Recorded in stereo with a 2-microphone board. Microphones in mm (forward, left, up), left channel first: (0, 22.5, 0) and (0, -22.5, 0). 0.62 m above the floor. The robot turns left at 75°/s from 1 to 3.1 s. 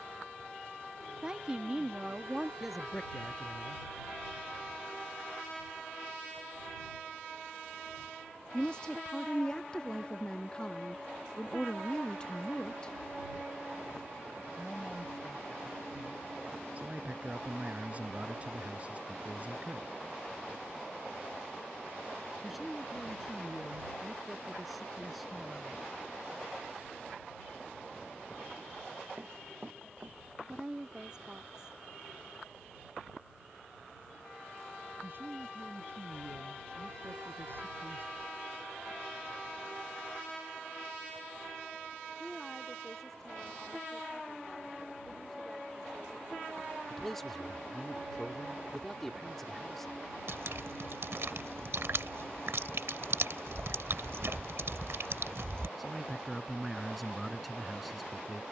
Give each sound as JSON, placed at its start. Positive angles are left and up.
{"t": 1.2, "sound": "a woman speaking", "side_deg": -20}
{"t": 2.6, "sound": "a man speaking", "azimuth_deg": -170}
{"t": 8.5, "sound": "a woman speaking", "side_deg": 20}
{"t": 14.6, "sound": "a woman speaking", "side_deg": 15}
{"t": 16.8, "sound": "a man speaking", "side_deg": -35}
{"t": 22.4, "sound": "a man speaking", "side_deg": 0}
{"t": 29.2, "sound": "running footsteps", "side_deg": -40}
{"t": 30.5, "sound": "a woman speaking", "side_deg": -20}
{"t": 35.0, "sound": "a man speaking", "side_deg": -50}
{"t": 42.2, "sound": "a woman speaking", "side_deg": 5}
{"t": 46.9, "sound": "a man speaking", "side_deg": 5}
{"t": 50.3, "sound": "dripping", "side_deg": -65}
{"t": 55.8, "sound": "a man speaking", "side_deg": 0}